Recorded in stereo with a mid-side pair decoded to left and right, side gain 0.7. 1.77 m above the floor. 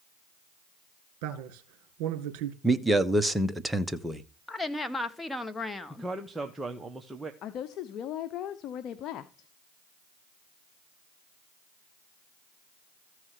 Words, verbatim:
Mitya listened attentively. I didn't have my feet on the ground. He caught himself drawing almost away. Are those his real eyebrows, or were they black?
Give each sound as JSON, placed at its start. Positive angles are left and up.
{"t": 1.2, "sound": "a man speaking", "azimuth_deg": -70, "distance_m": 2.0}
{"t": 2.6, "sound": "a man speaking", "azimuth_deg": -5, "distance_m": 1.1}
{"t": 4.5, "sound": "a woman speaking", "azimuth_deg": 10, "distance_m": 1.6}
{"t": 5.9, "sound": "a man speaking", "azimuth_deg": -10, "distance_m": 1.2}
{"t": 7.4, "sound": "a woman speaking", "azimuth_deg": 50, "distance_m": 1.0}